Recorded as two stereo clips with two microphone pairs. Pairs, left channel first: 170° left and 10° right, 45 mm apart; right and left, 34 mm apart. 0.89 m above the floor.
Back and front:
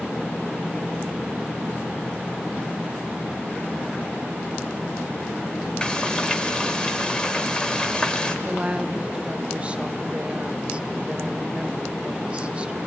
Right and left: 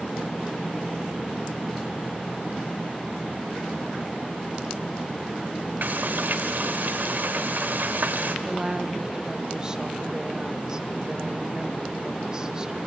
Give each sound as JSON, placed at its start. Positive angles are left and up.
{"t": 5.8, "sound": "frying", "azimuth_deg": 105, "distance_m": 1.5}
{"t": 8.4, "sound": "a woman speaking", "azimuth_deg": 40, "distance_m": 0.9}